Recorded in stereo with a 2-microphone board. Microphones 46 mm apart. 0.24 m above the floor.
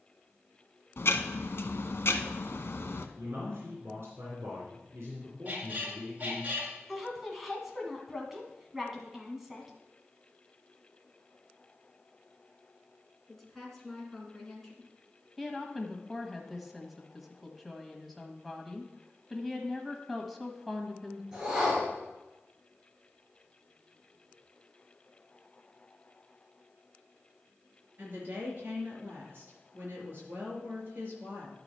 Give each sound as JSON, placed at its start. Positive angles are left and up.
{"t": 1.0, "sound": "ticking", "side_deg": 65, "distance_m": 0.9}
{"t": 3.2, "sound": "a man speaking", "side_deg": -55, "distance_m": 3.0}
{"t": 5.5, "sound": "a squeak", "side_deg": -35, "distance_m": 2.0}
{"t": 6.9, "sound": "a woman speaking", "side_deg": -5, "distance_m": 1.5}
{"t": 13.3, "sound": "a woman speaking", "side_deg": 5, "distance_m": 3.0}
{"t": 15.4, "sound": "a woman speaking", "side_deg": 0, "distance_m": 1.3}
{"t": 21.3, "sound": "a whoosh", "side_deg": -15, "distance_m": 4.0}
{"t": 28.0, "sound": "a woman speaking", "side_deg": -45, "distance_m": 4.5}